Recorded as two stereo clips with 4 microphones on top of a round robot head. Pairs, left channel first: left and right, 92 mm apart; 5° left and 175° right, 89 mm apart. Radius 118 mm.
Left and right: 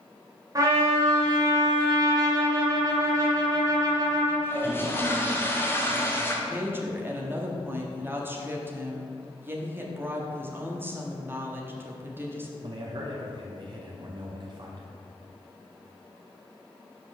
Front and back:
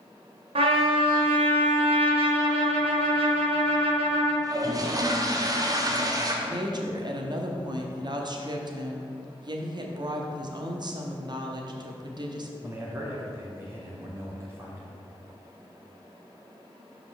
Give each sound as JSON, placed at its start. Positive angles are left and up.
{"t": 0.6, "sound": "a trumpet", "azimuth_deg": -150, "distance_m": 0.7}
{"t": 4.4, "sound": "a toilet flushing", "azimuth_deg": 150, "distance_m": 1.1}
{"t": 6.5, "sound": "a woman speaking", "azimuth_deg": -150, "distance_m": 1.0}
{"t": 12.6, "sound": "a man speaking", "azimuth_deg": -115, "distance_m": 1.0}